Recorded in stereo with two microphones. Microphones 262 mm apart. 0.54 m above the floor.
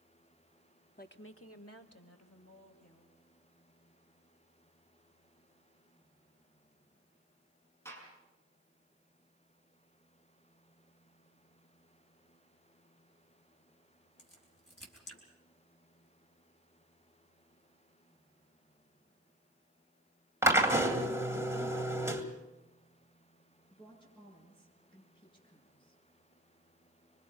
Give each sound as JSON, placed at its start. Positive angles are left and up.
{"t": 1.0, "sound": "a woman speaking", "side_deg": 30, "distance_m": 0.7}
{"t": 7.8, "sound": "a gunshot", "side_deg": 10, "distance_m": 6.0}
{"t": 14.2, "sound": "a crack", "side_deg": 65, "distance_m": 4.0}
{"t": 20.4, "sound": "a drill", "side_deg": -10, "distance_m": 2.0}
{"t": 23.7, "sound": "a woman speaking", "side_deg": 20, "distance_m": 7.5}